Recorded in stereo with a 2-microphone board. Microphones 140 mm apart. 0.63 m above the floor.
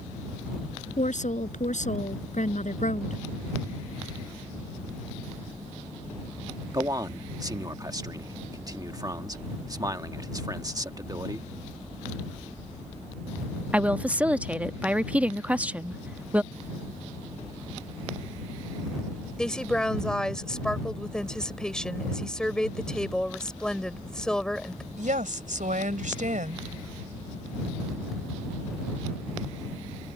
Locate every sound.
1.0 s a woman speaking: 65° left (ahead or behind)
6.7 s a man speaking: 30° right (ahead or behind)
13.7 s a woman speaking: 10° right (ahead or behind)
19.4 s a woman speaking: 5° left (ahead or behind)
25.0 s a woman speaking: 75° right (ahead or behind)